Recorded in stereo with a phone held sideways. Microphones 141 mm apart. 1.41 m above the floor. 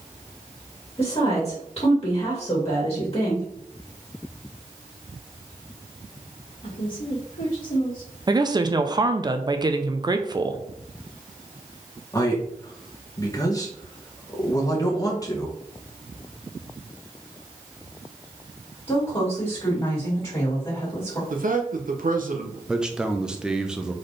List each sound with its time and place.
1.0 s a woman speaking: 40° left (ahead or behind), 2.0 m
6.6 s a woman speaking: 70° left (ahead or behind), 1.8 m
8.3 s a woman speaking: 30° right (ahead or behind), 0.6 m
12.1 s a man speaking: 25° left (ahead or behind), 1.4 m
18.9 s a woman speaking: 35° left (ahead or behind), 2 m
21.3 s a man speaking: 75° right (ahead or behind), 0.8 m
22.7 s a man speaking: 5° right (ahead or behind), 0.7 m